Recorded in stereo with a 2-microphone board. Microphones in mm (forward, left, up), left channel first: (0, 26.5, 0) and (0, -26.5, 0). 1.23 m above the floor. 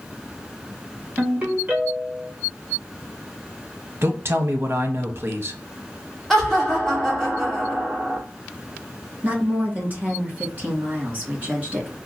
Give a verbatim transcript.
Don't tell me what I know, please. Not more than ten or fifteen miles. We judged it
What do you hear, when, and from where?
1.2 s a ringtone: 25° right (ahead or behind), 1.8 m
4.0 s a woman speaking: 45° right (ahead or behind), 0.9 m
6.3 s laughter: 5° left (ahead or behind), 2.0 m
9.2 s a woman speaking: 25° right (ahead or behind), 2 m